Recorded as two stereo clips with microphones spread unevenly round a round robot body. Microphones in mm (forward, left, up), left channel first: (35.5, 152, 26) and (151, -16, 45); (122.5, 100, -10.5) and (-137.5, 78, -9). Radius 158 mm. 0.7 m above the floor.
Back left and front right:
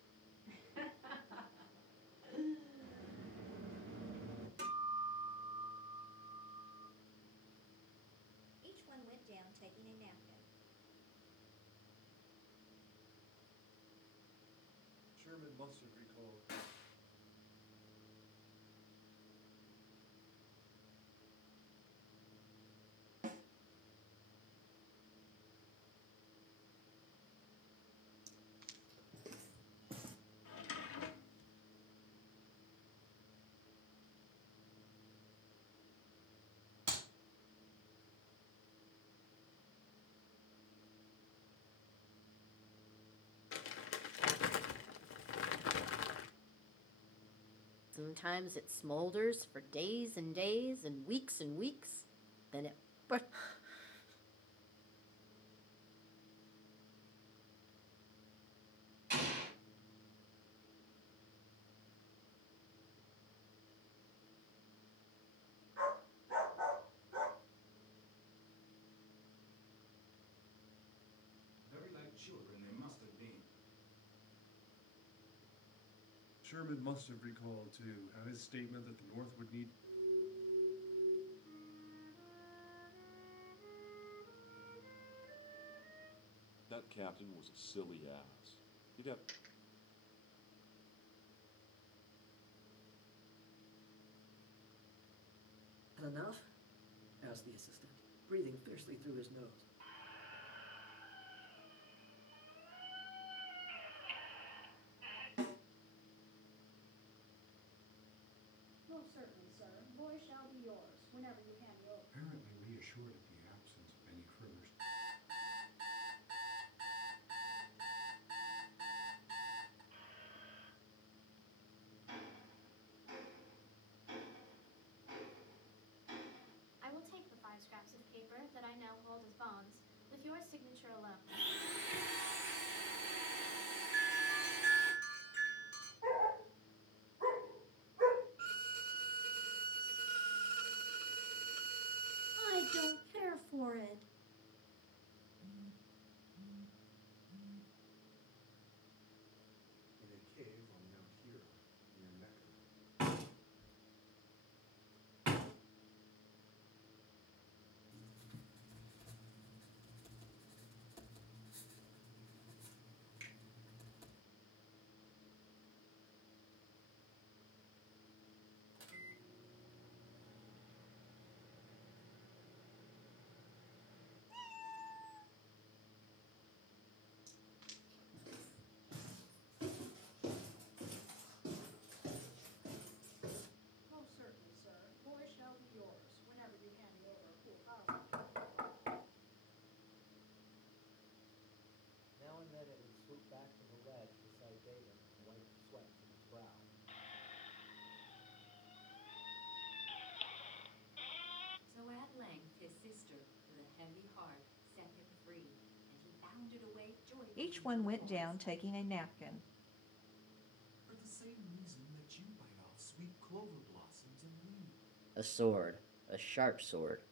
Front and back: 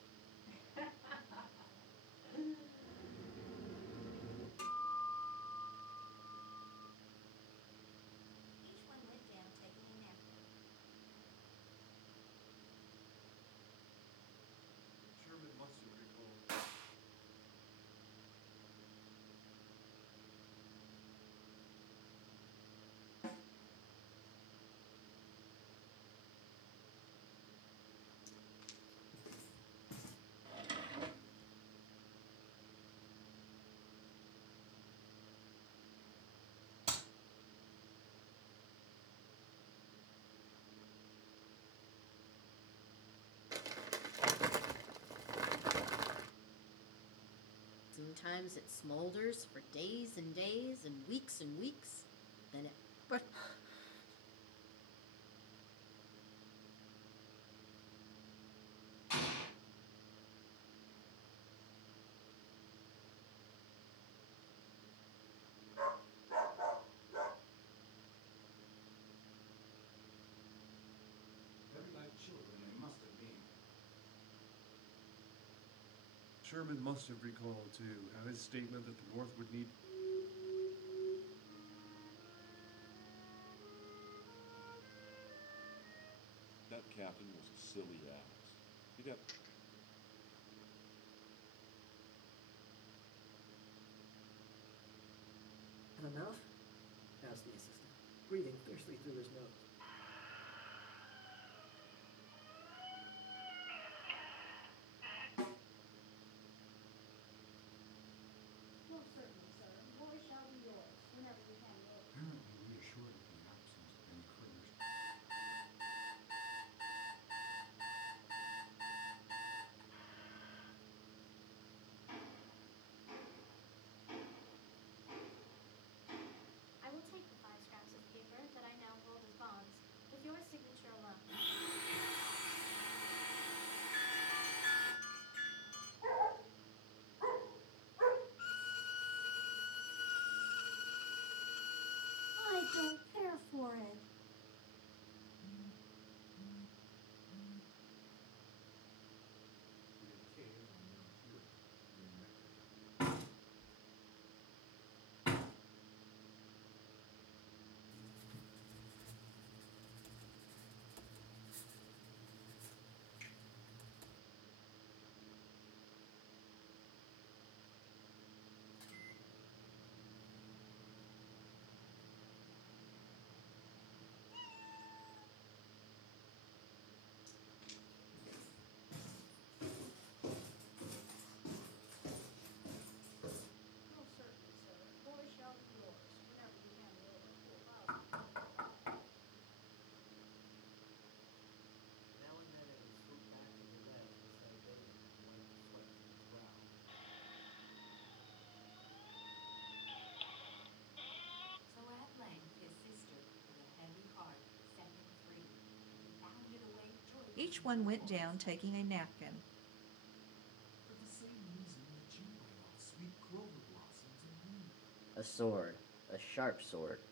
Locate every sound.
0.5 s laughter: 45° right, 5.5 m; by 3.8 s 55° right, 3.5 m
2.8 s a sliding door: 70° right, 1.9 m
4.6 s a guitar: 25° right, 3.5 m
8.6 s a woman speaking: 10° right, 2.5 m
15.2 s a man speaking: 15° right, 3.5 m
16.5 s a gunshot: 170° left, 0.6 m
23.2 s a snare drum: 30° right, 1.1 m
28.3 s footsteps: 30° right, 1.5 m; by 30.1 s 5° left, 1.8 m
30.4 s a drawer: 110° left, 0.9 m
36.9 s a clap: 105° right, 3 m
43.5 s crumpling: 105° left, 0.8 m
47.9 s a woman speaking: 30° left, 0.7 m
53.3 s breathing: 50° right, 3.5 m
59.1 s an explosion: 20° right, 6.5 m
65.8 s a dog barking: 50° right, 5 m
71.6 s a man speaking: 45° right, 7 m
76.4 s a man speaking: 150° left, 1.1 m
79.8 s an alarm: 40° right, 7 m
81.4 s a flute: 15° right, 5.5 m
86.7 s a man speaking: 65° left, 1.0 m
89.3 s a dropped coin: 45° right, 3.5 m
96.0 s a man speaking: 60° right, 1.5 m
99.8 s a squeak: 80° right, 3.5 m
105.4 s a snare drum: 25° right, 2.5 m
108.9 s a woman speaking: 40° right, 2 m
112.1 s a man speaking: 20° right, 7 m
114.8 s an alarm clock: 55° right, 4.5 m
119.9 s a squeak: 10° right, 4 m
122.1 s ticking: 35° right, 4.5 m
126.8 s a woman speaking: 55° right, 3.5 m
131.3 s a blender: 50° right, 4 m
133.9 s a doorbell: 35° right, 5 m
136.0 s a dog barking: 20° right, 6.5 m
138.4 s a violin: 25° right, 0.5 m
142.4 s a woman speaking: 25° right, 1.4 m
145.4 s a phone buzzing: 25° right, 2 m
150.0 s a man speaking: 90° right, 2.5 m
153.0 s a door slam: 70° right, 4 m
157.9 s writing: 135° right, 2.0 m
163.2 s a finger snap: 35° right, 4.5 m
168.8 s a microwave: 35° right, 2.5 m
174.3 s a cat meowing: 35° left, 1.6 m
177.3 s footsteps: 55° right, 6.5 m; by 183.5 s 35° right, 10.5 m
183.9 s a woman speaking: 35° right, 3.5 m
187.9 s knocking: 10° right, 3 m
192.2 s a man speaking: 130° right, 2.5 m
196.9 s a squeak: 70° left, 0.5 m
201.7 s a woman speaking: 35° right, 5.5 m
207.4 s a woman speaking: 160° right, 0.5 m
210.9 s a man speaking: 45° right, 4 m
215.2 s a man speaking: 70° right, 0.5 m